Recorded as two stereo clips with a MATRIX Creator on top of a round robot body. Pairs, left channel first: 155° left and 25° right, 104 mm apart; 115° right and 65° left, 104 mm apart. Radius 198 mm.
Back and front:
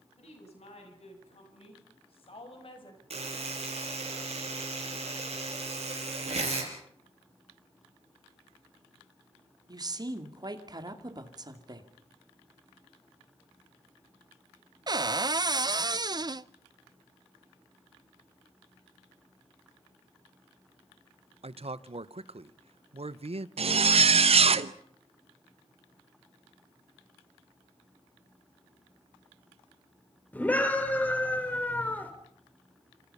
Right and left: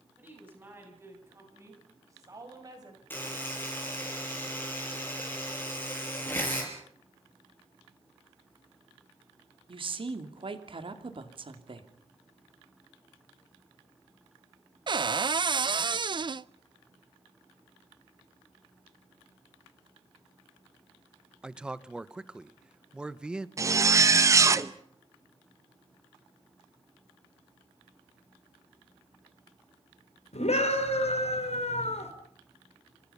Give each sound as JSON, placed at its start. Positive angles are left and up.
{"t": 0.2, "sound": "a woman speaking", "azimuth_deg": 140, "distance_m": 8.0}
{"t": 3.1, "sound": "a buzzer", "azimuth_deg": -40, "distance_m": 6.0}
{"t": 9.7, "sound": "a woman speaking", "azimuth_deg": 30, "distance_m": 2.5}
{"t": 14.9, "sound": "a cupboard door", "azimuth_deg": 25, "distance_m": 0.7}
{"t": 21.4, "sound": "a man speaking", "azimuth_deg": -15, "distance_m": 1.2}
{"t": 23.6, "sound": "a zipper", "azimuth_deg": 5, "distance_m": 0.8}
{"t": 30.3, "sound": "a scream", "azimuth_deg": -125, "distance_m": 4.5}